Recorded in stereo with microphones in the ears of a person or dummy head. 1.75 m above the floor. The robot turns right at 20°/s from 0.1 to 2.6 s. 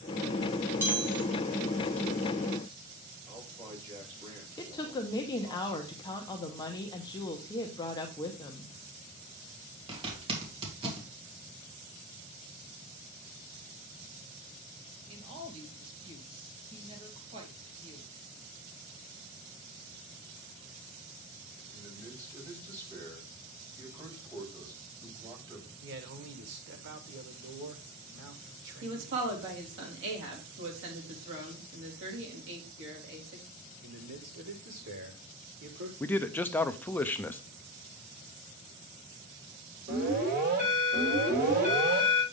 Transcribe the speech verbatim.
I'll find Jack's ranch. It took him maybe an hour to count all the money and jewels he had brought up with him. In all these disputes, he never quite yielded. In the midst of his despair, he approached Porthos, who blocked him. He had only to step out the other door. He was followed by his son Ahab, who ascended the throne in the thirtieth and eighth year of Asa. In the midst of his despair, he approached. We did it just out of foolishness.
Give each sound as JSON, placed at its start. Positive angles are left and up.
{"t": 0.8, "sound": "a chime", "side_deg": -10, "distance_m": 1.2}
{"t": 3.3, "sound": "a man speaking", "side_deg": -30, "distance_m": 6.0}
{"t": 4.6, "sound": "a woman speaking", "side_deg": 25, "distance_m": 0.9}
{"t": 9.9, "sound": "a zipper", "side_deg": -25, "distance_m": 3.0}
{"t": 15.1, "sound": "a woman speaking", "side_deg": -30, "distance_m": 2.5}
{"t": 21.7, "sound": "a man speaking", "side_deg": -25, "distance_m": 6.5}
{"t": 25.8, "sound": "a man speaking", "side_deg": -55, "distance_m": 1.3}
{"t": 28.8, "sound": "a woman speaking", "side_deg": -65, "distance_m": 3.5}
{"t": 33.8, "sound": "a man speaking", "side_deg": -60, "distance_m": 3.0}
{"t": 36.0, "sound": "a man speaking", "side_deg": 10, "distance_m": 0.5}
{"t": 39.9, "sound": "an alarm", "side_deg": -55, "distance_m": 5.0}